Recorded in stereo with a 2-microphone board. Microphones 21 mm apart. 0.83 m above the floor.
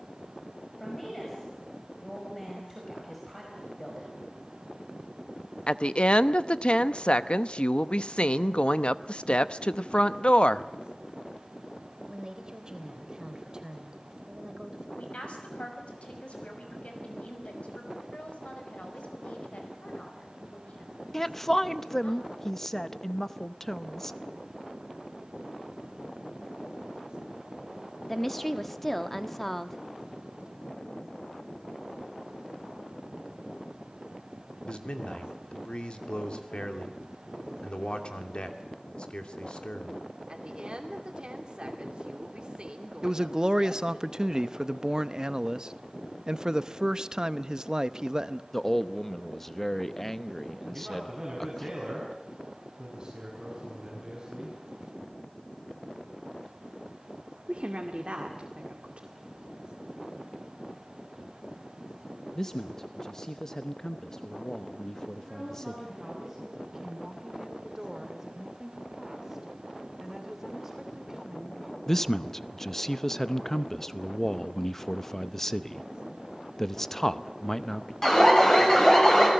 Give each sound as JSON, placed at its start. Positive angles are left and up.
{"t": 0.8, "sound": "a woman speaking", "side_deg": 15, "distance_m": 5.0}
{"t": 5.7, "sound": "a woman speaking", "side_deg": 55, "distance_m": 0.7}
{"t": 12.1, "sound": "a woman speaking", "side_deg": -40, "distance_m": 3.0}
{"t": 15.0, "sound": "a woman speaking", "side_deg": 80, "distance_m": 6.0}
{"t": 18.0, "sound": "a woman speaking", "side_deg": 75, "distance_m": 5.0}
{"t": 21.1, "sound": "a woman speaking", "side_deg": 10, "distance_m": 0.7}
{"t": 28.1, "sound": "a woman speaking", "side_deg": 15, "distance_m": 1.2}
{"t": 34.6, "sound": "a man speaking", "side_deg": 55, "distance_m": 2.5}
{"t": 40.3, "sound": "a woman speaking", "side_deg": -50, "distance_m": 2.5}
{"t": 43.0, "sound": "a man speaking", "side_deg": -40, "distance_m": 0.8}
{"t": 48.5, "sound": "a man speaking", "side_deg": 15, "distance_m": 0.8}
{"t": 50.7, "sound": "a man speaking", "side_deg": -35, "distance_m": 6.0}
{"t": 57.5, "sound": "a woman speaking", "side_deg": -55, "distance_m": 1.9}
{"t": 62.4, "sound": "a man speaking", "side_deg": 20, "distance_m": 0.9}
{"t": 65.2, "sound": "a woman speaking", "side_deg": -5, "distance_m": 7.0}
{"t": 66.6, "sound": "a woman speaking", "side_deg": -25, "distance_m": 2.5}
{"t": 71.9, "sound": "a man speaking", "side_deg": 15, "distance_m": 0.6}
{"t": 78.0, "sound": "an alarm", "side_deg": 20, "distance_m": 6.5}